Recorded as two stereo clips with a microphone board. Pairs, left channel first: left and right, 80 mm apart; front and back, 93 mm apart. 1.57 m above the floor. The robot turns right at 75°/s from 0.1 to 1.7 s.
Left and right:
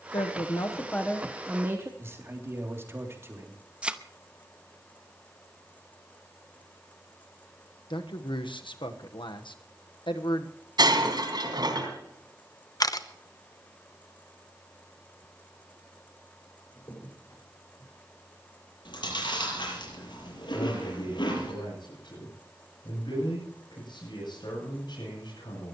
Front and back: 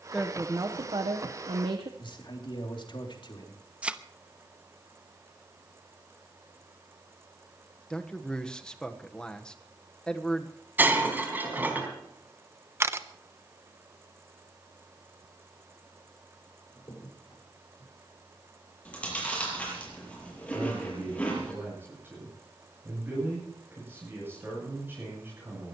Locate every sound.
0.1 s a woman speaking: 95° left, 1.2 m; by 1.9 s 145° right, 1.2 m
2.0 s a man speaking: 30° right, 3 m
3.8 s a thud: 130° right, 0.8 m
7.9 s a man speaking: 80° left, 1.4 m
10.8 s breaking glass: 110° right, 3.5 m
12.8 s a camera shutter: 120° left, 0.9 m
16.7 s a crack: 45° left, 6 m
18.9 s chewing: 75° left, 7 m
20.5 s a man speaking: 110° left, 9.5 m